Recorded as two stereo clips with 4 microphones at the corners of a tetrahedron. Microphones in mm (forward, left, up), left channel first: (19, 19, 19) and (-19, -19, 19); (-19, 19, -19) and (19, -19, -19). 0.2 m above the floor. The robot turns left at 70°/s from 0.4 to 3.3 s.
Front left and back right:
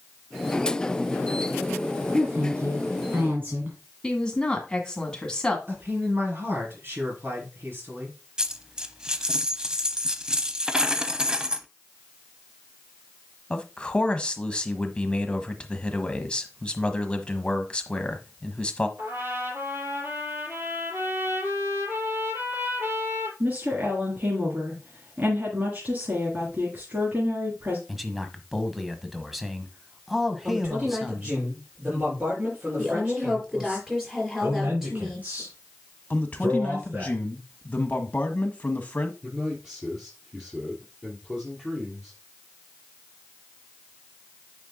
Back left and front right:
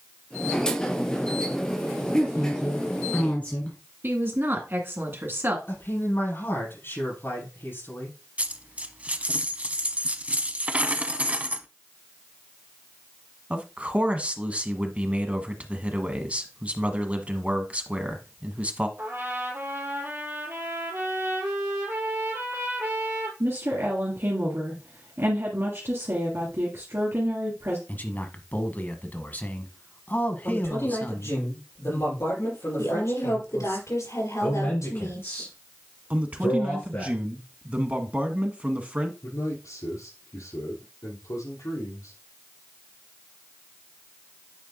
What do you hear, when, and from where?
2.1 s a woman speaking: 90° right, 2 m; by 3.8 s 175° right, 2 m
4.0 s a woman speaking: 25° right, 2.0 m
5.7 s a man speaking: straight behind, 6 m
8.4 s a dropped coin: 70° right, 0.7 m
13.5 s a man speaking: 5° right, 1.2 m
19.0 s a trumpet: 90° right, 4.5 m
23.4 s a woman speaking: 80° right, 3.5 m
27.9 s a man speaking: 140° left, 1.3 m
30.4 s a man speaking: 155° left, 6 m
32.8 s a woman speaking: 140° left, 4.5 m
34.4 s a man speaking: 170° left, 3.5 m
36.1 s a man speaking: straight ahead, 1.2 m
39.2 s a man speaking: 145° left, 4.5 m